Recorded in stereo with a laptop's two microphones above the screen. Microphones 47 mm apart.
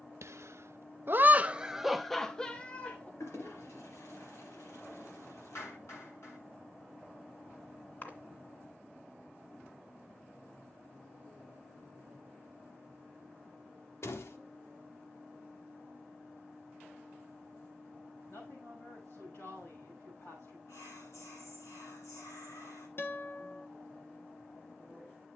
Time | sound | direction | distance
0.2 | laughter | 65° right (ahead or behind) | 1.1 m
3.2 | a toilet flushing | 60° left (ahead or behind) | 3.5 m
5.5 | a clap | 60° left (ahead or behind) | 6.5 m
8.0 | a splash | 35° left (ahead or behind) | 2.5 m
14.0 | a door slam | 60° left (ahead or behind) | 1.2 m
18.3 | a woman speaking | 55° left (ahead or behind) | 6 m
20.7 | whispering | 70° left (ahead or behind) | 4 m
23.0 | a guitar | 50° left (ahead or behind) | 1.5 m